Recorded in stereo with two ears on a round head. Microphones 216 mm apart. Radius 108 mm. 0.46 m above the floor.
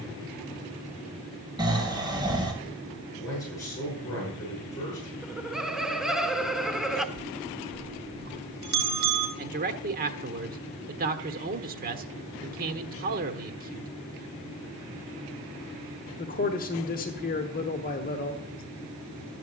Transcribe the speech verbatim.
Lights are so bright that at first... And directly afterwards, the doctor's own distress became intolerably acute. The courtesan disappeared little by little.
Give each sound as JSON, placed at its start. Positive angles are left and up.
{"t": 1.6, "sound": "snoring", "side_deg": -20, "distance_m": 2.5}
{"t": 3.1, "sound": "a man speaking", "side_deg": 15, "distance_m": 7.5}
{"t": 5.2, "sound": "laughter", "side_deg": 0, "distance_m": 0.8}
{"t": 7.2, "sound": "a bell", "side_deg": -45, "distance_m": 1.8}
{"t": 9.4, "sound": "a man speaking", "side_deg": -40, "distance_m": 1.2}
{"t": 16.2, "sound": "a man speaking", "side_deg": 35, "distance_m": 1.1}